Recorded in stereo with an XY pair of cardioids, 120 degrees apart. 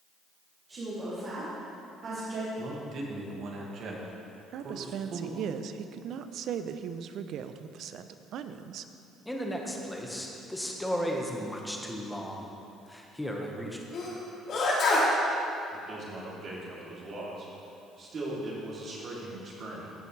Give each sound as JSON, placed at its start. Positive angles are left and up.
{"t": 0.7, "sound": "a woman speaking", "azimuth_deg": -45, "distance_m": 2.5}
{"t": 2.6, "sound": "a man speaking", "azimuth_deg": -60, "distance_m": 1.9}
{"t": 4.5, "sound": "a woman speaking", "azimuth_deg": -60, "distance_m": 0.5}
{"t": 9.2, "sound": "a man speaking", "azimuth_deg": 5, "distance_m": 1.3}
{"t": 13.9, "sound": "a sneeze", "azimuth_deg": 60, "distance_m": 2.5}
{"t": 15.7, "sound": "a man speaking", "azimuth_deg": -40, "distance_m": 3.0}